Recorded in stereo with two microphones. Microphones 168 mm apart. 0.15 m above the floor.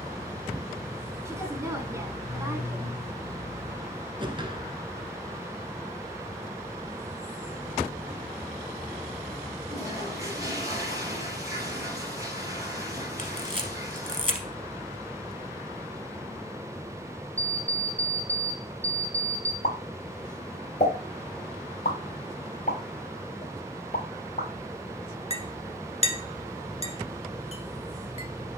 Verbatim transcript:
She doesn't know it yet, but I do.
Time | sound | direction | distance
1.2 | a woman speaking | 20° right (ahead or behind) | 1.1 m
4.2 | a whoosh | 30° right (ahead or behind) | 0.8 m
9.7 | a toilet flushing | 20° right (ahead or behind) | 3.5 m
13.2 | a camera shutter | 50° left (ahead or behind) | 1.0 m
17.4 | an alarm clock | 40° left (ahead or behind) | 1.1 m
19.6 | a pop | 50° left (ahead or behind) | 3 m
25.3 | a clink | 40° left (ahead or behind) | 1.0 m